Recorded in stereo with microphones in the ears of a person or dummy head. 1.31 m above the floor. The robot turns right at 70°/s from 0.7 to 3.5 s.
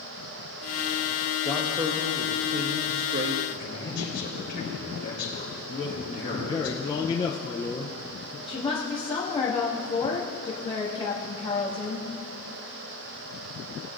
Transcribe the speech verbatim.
John's program is clean, straight. Inches of the kingdom expert. You have inherited. Very long enough, my lord. She must be somewhere about the fort, declared Captain Carleton.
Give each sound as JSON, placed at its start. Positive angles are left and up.
{"t": 1.4, "sound": "a man speaking", "azimuth_deg": 165, "distance_m": 0.7}
{"t": 3.5, "sound": "a man speaking", "side_deg": 55, "distance_m": 3.5}
{"t": 5.7, "sound": "a man speaking", "side_deg": 20, "distance_m": 0.6}
{"t": 8.5, "sound": "a woman speaking", "side_deg": 30, "distance_m": 1.9}